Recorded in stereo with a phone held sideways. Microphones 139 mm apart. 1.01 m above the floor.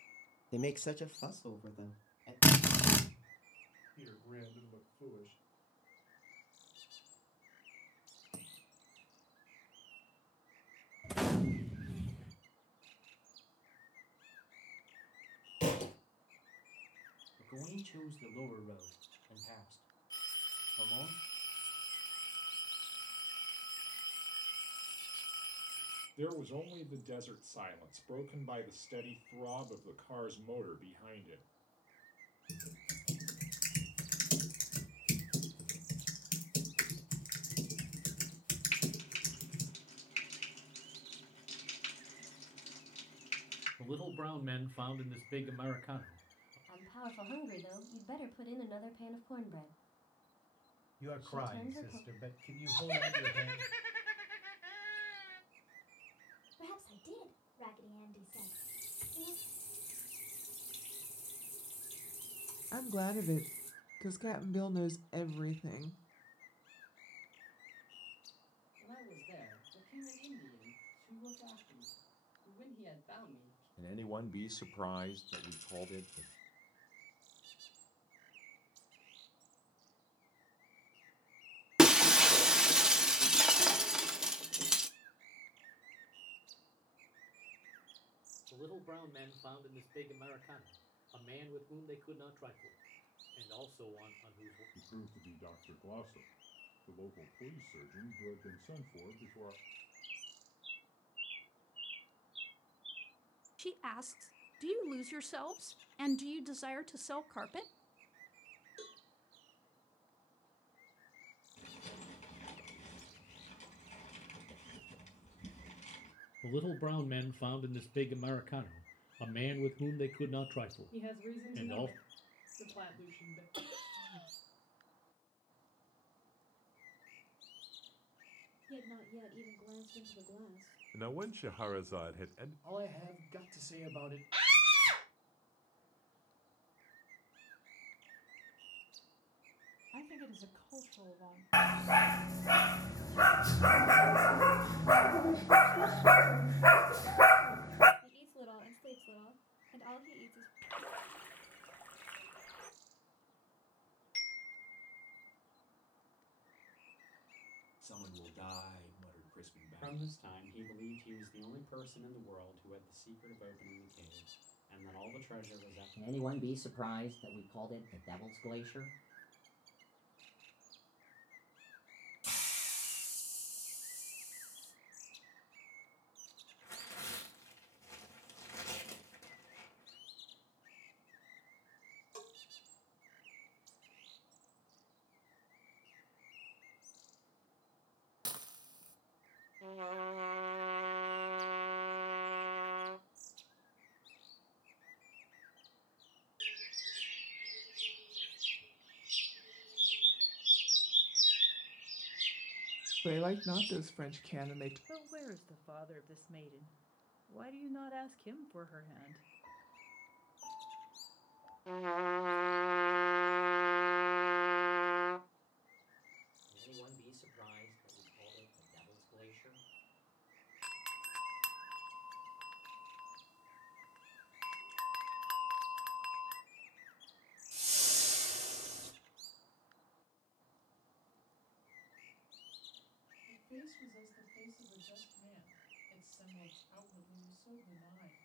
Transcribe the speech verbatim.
They make such a fuss over them. Peter grinned and looked foolish. Gawain chose the lower road and passed. Alone? There was only the desert silence, broken by the steady throb of the car's motor behind him. The little brown men found in this big Americano. I'm powerful hungry, though. You'd better put in another pan of cornbread. You are she crying, sister, but can you hold on to your hand? Perhaps I did, Raggedy Andy said. I'm glad of it, because Captain Bill knows everything. When I was there, there came an Indian to look after me, who, when he had found me... Can anyone be surprised that we called it the... The little brown men found in this big Americano a man with whom they could not trifle, and also one on whose... He proved to be Doctor Glossop, the local police surgeon who had been sent for before... She asks, do you lose yourselves, and do you desire to sell carpet? The little brown men found in this big Americano a man with whom they could not trifle. He has reason to know the plant Lucian bit. He had not yet even glanced into the glass. Now when Scheherazade had ended... All I have got to say about it... I think it is a cultural one. He eats little and sleeps little, and all he eats is... Someone will die, muttered Crispin back. From this time, he believed he was the only person in the world who had the secret of opening the cave, and that all the treasure was at... Can anyone be surprised that we called it the Devil's Glacier? They like not those French canon they... But where is the father of this maiden? Why do you not ask him for her hand? Can anyone be surprised that we called it the Devil's Glacier? The face was as the face of a just man, its semblance outwardly was so benign.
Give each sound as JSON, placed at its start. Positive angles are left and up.
{"t": 0.5, "sound": "a man speaking", "side_deg": 50, "distance_m": 0.6}
{"t": 2.4, "sound": "a drill", "side_deg": 15, "distance_m": 1.0}
{"t": 4.0, "sound": "a man speaking", "side_deg": 80, "distance_m": 3.0}
{"t": 8.3, "sound": "a dropped coin", "side_deg": -25, "distance_m": 0.8}
{"t": 11.0, "sound": "a gunshot", "side_deg": 0, "distance_m": 0.6}
{"t": 15.6, "sound": "a thud", "side_deg": 65, "distance_m": 3.5}
{"t": 17.4, "sound": "a man speaking", "side_deg": 55, "distance_m": 2.0}
{"t": 20.1, "sound": "a phone ringing", "side_deg": 25, "distance_m": 1.0}
{"t": 26.2, "sound": "a man speaking", "side_deg": -65, "distance_m": 1.6}
{"t": 32.5, "sound": "typing on a keyboard", "side_deg": 70, "distance_m": 1.7}
{"t": 38.7, "sound": "frying", "side_deg": 55, "distance_m": 2.5}
{"t": 43.8, "sound": "a man speaking", "side_deg": -15, "distance_m": 1.3}
{"t": 46.7, "sound": "a woman speaking", "side_deg": 35, "distance_m": 1.7}
{"t": 51.0, "sound": "a man speaking", "side_deg": 20, "distance_m": 2.0}
{"t": 52.7, "sound": "laughter", "side_deg": 15, "distance_m": 1.3}
{"t": 56.6, "sound": "a woman speaking", "side_deg": 55, "distance_m": 2.5}
{"t": 58.3, "sound": "a running tap", "side_deg": 50, "distance_m": 2.5}
{"t": 62.7, "sound": "a woman speaking", "side_deg": 30, "distance_m": 0.7}
{"t": 68.8, "sound": "a man speaking", "side_deg": 70, "distance_m": 3.0}
{"t": 73.8, "sound": "a man speaking", "side_deg": 30, "distance_m": 0.8}
{"t": 75.3, "sound": "a dropped coin", "side_deg": 60, "distance_m": 4.5}
{"t": 81.8, "sound": "breaking glass", "side_deg": -5, "distance_m": 0.7}
{"t": 88.5, "sound": "a man speaking", "side_deg": -25, "distance_m": 2.5}
{"t": 94.8, "sound": "a man speaking", "side_deg": 50, "distance_m": 1.0}
{"t": 99.6, "sound": "a bird", "side_deg": -45, "distance_m": 0.5}
{"t": 103.6, "sound": "a woman speaking", "side_deg": 0, "distance_m": 0.7}
{"t": 108.8, "sound": "a cowbell", "side_deg": -50, "distance_m": 1.4}
{"t": 111.6, "sound": "crumpling", "side_deg": 60, "distance_m": 4.0}
{"t": 116.4, "sound": "a man speaking", "side_deg": 75, "distance_m": 0.7}
{"t": 120.9, "sound": "a woman speaking", "side_deg": 80, "distance_m": 3.0}
{"t": 123.5, "sound": "laughter", "side_deg": -35, "distance_m": 0.9}
{"t": 128.7, "sound": "a woman speaking", "side_deg": -35, "distance_m": 2.0}
{"t": 130.9, "sound": "a man speaking", "side_deg": -15, "distance_m": 0.5}
{"t": 132.6, "sound": "a man speaking", "side_deg": -20, "distance_m": 1.9}
{"t": 134.3, "sound": "a scream", "side_deg": -40, "distance_m": 2.5}
{"t": 139.9, "sound": "a woman speaking", "side_deg": -55, "distance_m": 1.6}
{"t": 141.5, "sound": "a dog barking", "side_deg": 25, "distance_m": 0.5}
{"t": 148.0, "sound": "a woman speaking", "side_deg": 45, "distance_m": 1.1}
{"t": 150.6, "sound": "a splash", "side_deg": 15, "distance_m": 0.9}
{"t": 154.1, "sound": "a chime", "side_deg": 85, "distance_m": 3.0}
{"t": 157.8, "sound": "a man speaking", "side_deg": 55, "distance_m": 2.5}
{"t": 159.8, "sound": "a man speaking", "side_deg": 65, "distance_m": 2.5}
{"t": 166.0, "sound": "a man speaking", "side_deg": 30, "distance_m": 1.2}
{"t": 172.2, "sound": "a hiss", "side_deg": 50, "distance_m": 2.5}
{"t": 176.6, "sound": "tearing paper", "side_deg": 20, "distance_m": 1.6}
{"t": 182.2, "sound": "a bell", "side_deg": 65, "distance_m": 2.0}
{"t": 188.2, "sound": "dishes clattering", "side_deg": -30, "distance_m": 0.7}
{"t": 189.6, "sound": "a trumpet", "side_deg": -50, "distance_m": 0.5}
{"t": 196.4, "sound": "a bird", "side_deg": -60, "distance_m": 0.8}
{"t": 203.0, "sound": "a woman speaking", "side_deg": -5, "distance_m": 0.7}
{"t": 204.9, "sound": "a woman speaking", "side_deg": -10, "distance_m": 1.0}
{"t": 209.4, "sound": "a piano", "side_deg": 60, "distance_m": 3.0}
{"t": 211.7, "sound": "a trumpet", "side_deg": 5, "distance_m": 0.5}
{"t": 216.5, "sound": "a man speaking", "side_deg": 70, "distance_m": 4.0}
{"t": 220.6, "sound": "a doorbell", "side_deg": -5, "distance_m": 0.6}
{"t": 227.5, "sound": "a whoosh", "side_deg": -50, "distance_m": 1.8}
{"t": 233.3, "sound": "a woman speaking", "side_deg": 80, "distance_m": 4.5}